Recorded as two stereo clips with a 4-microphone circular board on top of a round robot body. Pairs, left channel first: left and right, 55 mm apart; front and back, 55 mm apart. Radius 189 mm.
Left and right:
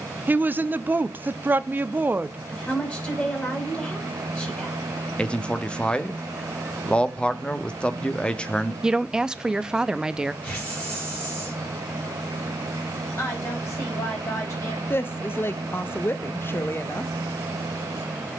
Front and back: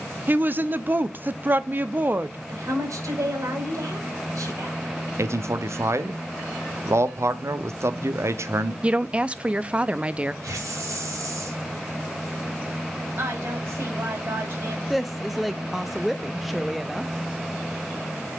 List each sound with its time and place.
0.3 s a woman speaking: 135° right, 1.0 m
2.5 s a woman speaking: 155° left, 4.5 m
5.2 s a man speaking: 160° left, 1.3 m
8.8 s a woman speaking: 150° right, 0.8 m
10.4 s a hiss: 145° left, 5 m
13.2 s a woman speaking: 130° left, 5 m
14.9 s a woman speaking: 90° left, 0.8 m